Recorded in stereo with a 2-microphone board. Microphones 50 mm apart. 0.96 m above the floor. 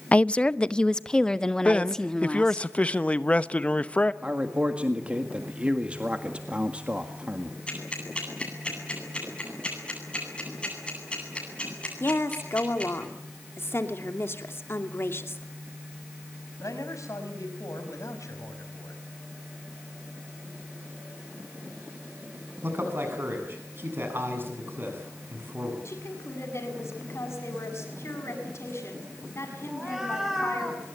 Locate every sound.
0.1 s a woman speaking: 25° left (ahead or behind), 0.5 m; by 2.6 s 10° left (ahead or behind), 1.8 m
1.6 s a man speaking: 25° left (ahead or behind), 1.0 m
4.2 s a man speaking: 25° right (ahead or behind), 1.7 m
7.7 s ticking: 20° left (ahead or behind), 9.5 m
12.0 s a woman speaking: 50° left (ahead or behind), 2.5 m
16.6 s a man speaking: 90° left, 5 m
22.6 s a man speaking: 45° right (ahead or behind), 7.5 m
25.9 s a woman speaking: 60° left (ahead or behind), 7 m
29.7 s a cat meowing: 5° right (ahead or behind), 4 m